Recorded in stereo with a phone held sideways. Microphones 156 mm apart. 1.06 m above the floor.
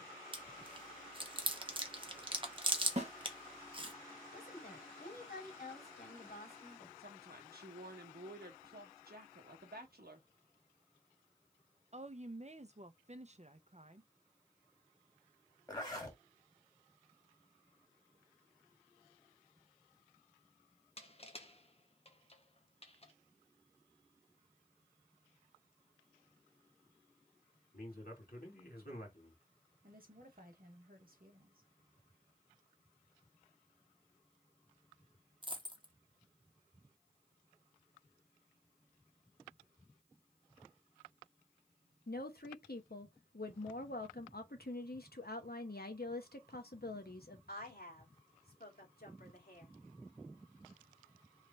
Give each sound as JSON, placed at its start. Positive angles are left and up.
{"t": 0.3, "sound": "chewing", "side_deg": -35, "distance_m": 0.8}
{"t": 3.0, "sound": "a snare drum", "side_deg": -45, "distance_m": 1.3}
{"t": 4.3, "sound": "a woman speaking", "side_deg": 75, "distance_m": 2.5}
{"t": 7.0, "sound": "a woman speaking", "side_deg": -80, "distance_m": 0.9}
{"t": 11.9, "sound": "a woman speaking", "side_deg": -45, "distance_m": 0.6}
{"t": 15.7, "sound": "a zipper", "side_deg": 25, "distance_m": 1.7}
{"t": 21.0, "sound": "crushing", "side_deg": 40, "distance_m": 0.7}
{"t": 27.7, "sound": "a man speaking", "side_deg": 70, "distance_m": 2.5}
{"t": 29.8, "sound": "a woman speaking", "side_deg": -70, "distance_m": 1.3}
{"t": 35.4, "sound": "a dropped coin", "side_deg": -30, "distance_m": 0.7}
{"t": 42.1, "sound": "a woman speaking", "side_deg": 85, "distance_m": 0.9}
{"t": 47.5, "sound": "a woman speaking", "side_deg": 80, "distance_m": 2.0}